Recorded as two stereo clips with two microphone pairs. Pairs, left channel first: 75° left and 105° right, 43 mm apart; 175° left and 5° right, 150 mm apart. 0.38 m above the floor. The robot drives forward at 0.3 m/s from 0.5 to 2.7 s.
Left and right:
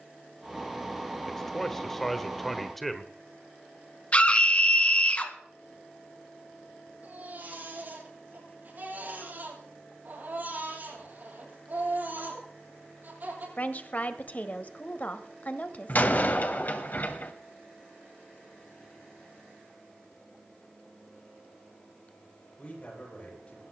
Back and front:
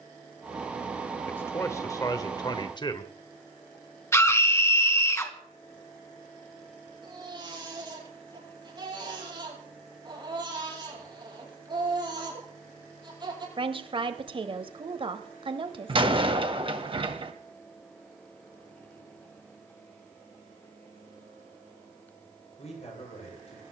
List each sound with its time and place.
1.3 s a man speaking: 130° left, 1.2 m; by 3.1 s 155° left, 1.3 m
4.1 s a scream: 110° left, 1.9 m
7.0 s a baby crying: 65° right, 6 m
13.6 s a woman speaking: 35° left, 1.4 m
15.9 s a door slam: 40° left, 1.7 m
22.6 s a man speaking: 135° left, 9.5 m